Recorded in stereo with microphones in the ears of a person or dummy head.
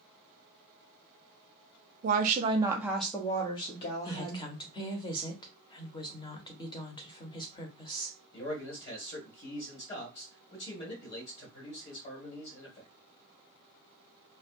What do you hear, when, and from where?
2.0 s a woman speaking: 60° right (ahead or behind), 0.6 m; by 4.4 s 40° left (ahead or behind), 1.2 m
4.0 s a woman speaking: 25° left (ahead or behind), 0.6 m
8.3 s a man speaking: 30° left (ahead or behind), 1.6 m